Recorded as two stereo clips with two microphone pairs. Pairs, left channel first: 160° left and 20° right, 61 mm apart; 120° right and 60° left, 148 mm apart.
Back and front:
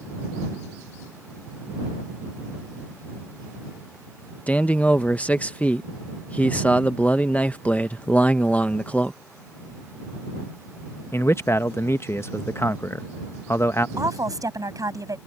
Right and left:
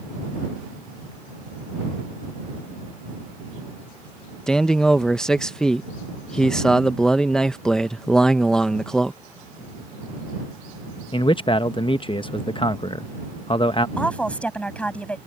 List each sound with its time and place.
4.5 s a man speaking: 160° left
11.1 s a man speaking: 165° right
14.0 s a woman speaking: 35° right